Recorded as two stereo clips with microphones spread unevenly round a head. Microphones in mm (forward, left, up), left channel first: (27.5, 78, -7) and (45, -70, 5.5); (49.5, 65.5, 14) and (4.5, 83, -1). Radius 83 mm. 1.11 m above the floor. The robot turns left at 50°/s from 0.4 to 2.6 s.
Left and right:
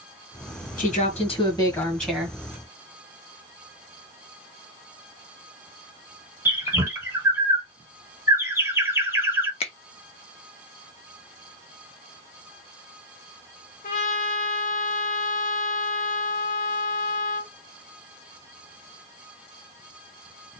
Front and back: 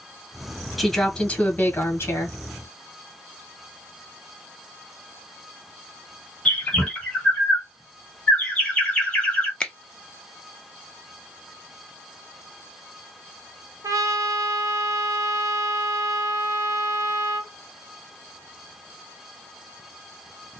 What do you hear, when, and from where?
0.8 s a woman speaking: 80° left, 1.2 m; by 2.4 s straight ahead, 1.2 m
6.5 s a bird: 30° right, 1.0 m
9.6 s a finger snap: 45° left, 0.7 m
13.8 s a trumpet: 145° left, 0.6 m